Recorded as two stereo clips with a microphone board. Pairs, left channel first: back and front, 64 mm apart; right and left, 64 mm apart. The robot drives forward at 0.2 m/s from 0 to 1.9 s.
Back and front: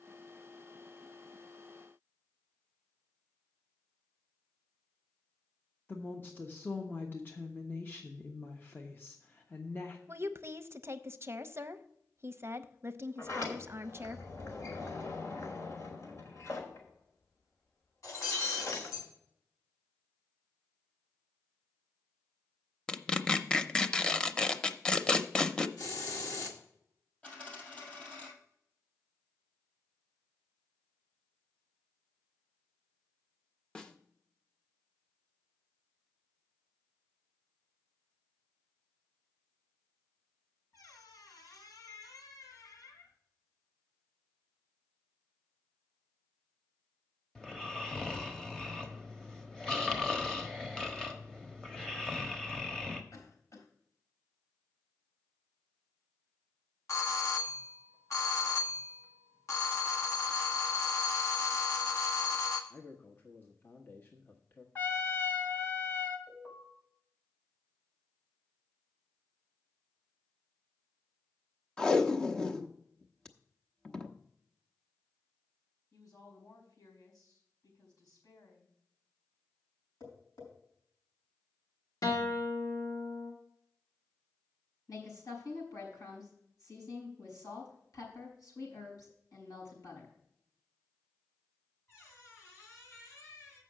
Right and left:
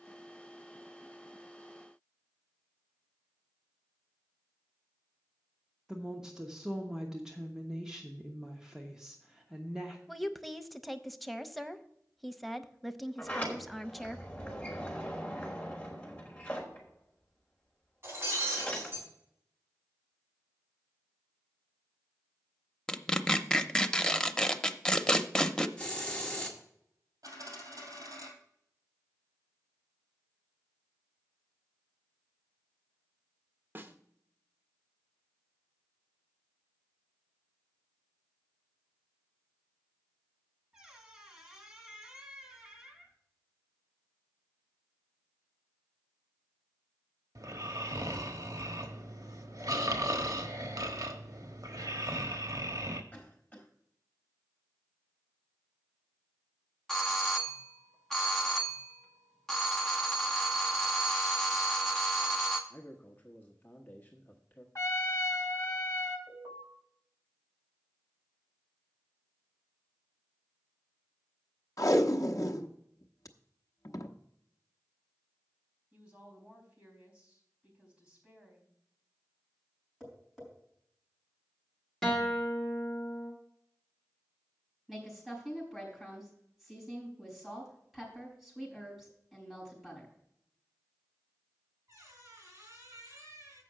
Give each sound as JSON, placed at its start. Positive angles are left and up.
{"t": 5.9, "sound": "a woman speaking", "azimuth_deg": 165, "distance_m": 1.1}
{"t": 10.1, "sound": "a woman speaking", "azimuth_deg": 0, "distance_m": 0.6}
{"t": 13.2, "sound": "a sliding door", "azimuth_deg": -160, "distance_m": 3.0}
{"t": 18.0, "sound": "breaking glass", "azimuth_deg": 145, "distance_m": 3.5}
{"t": 22.9, "sound": "tearing paper", "azimuth_deg": -140, "distance_m": 0.5}
{"t": 25.8, "sound": "a hiss", "azimuth_deg": -165, "distance_m": 1.8}
{"t": 27.2, "sound": "a dropped coin", "azimuth_deg": 110, "distance_m": 2.5}
{"t": 33.8, "sound": "a snare drum", "azimuth_deg": 110, "distance_m": 0.8}
{"t": 40.7, "sound": "a squeak", "azimuth_deg": 170, "distance_m": 1.6}
{"t": 47.4, "sound": "snoring", "azimuth_deg": 100, "distance_m": 1.2}
{"t": 53.1, "sound": "a cough", "azimuth_deg": -155, "distance_m": 3.5}
{"t": 56.9, "sound": "a doorbell", "azimuth_deg": -170, "distance_m": 1.5}
{"t": 62.7, "sound": "a man speaking", "azimuth_deg": -140, "distance_m": 1.1}
{"t": 64.8, "sound": "a trumpet", "azimuth_deg": -130, "distance_m": 1.1}
{"t": 66.3, "sound": "an alarm", "azimuth_deg": 125, "distance_m": 6.0}
{"t": 71.8, "sound": "tape being pulled", "azimuth_deg": -105, "distance_m": 0.8}
{"t": 75.9, "sound": "a woman speaking", "azimuth_deg": 165, "distance_m": 4.5}
{"t": 80.0, "sound": "tapping", "azimuth_deg": 180, "distance_m": 4.5}
{"t": 82.0, "sound": "a guitar", "azimuth_deg": -175, "distance_m": 2.5}
{"t": 84.9, "sound": "a woman speaking", "azimuth_deg": 175, "distance_m": 4.5}
{"t": 91.9, "sound": "a squeak", "azimuth_deg": 130, "distance_m": 4.0}